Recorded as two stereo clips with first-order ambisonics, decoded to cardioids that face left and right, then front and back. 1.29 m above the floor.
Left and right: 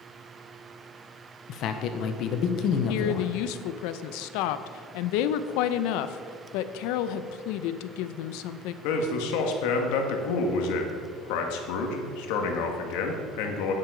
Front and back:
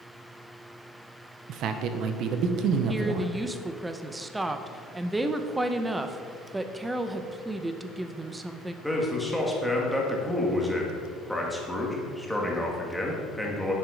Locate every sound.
1.5 s a man speaking: 135° left, 0.9 m
2.9 s a woman speaking: 100° left, 0.6 m
8.8 s a man speaking: 90° left, 1.7 m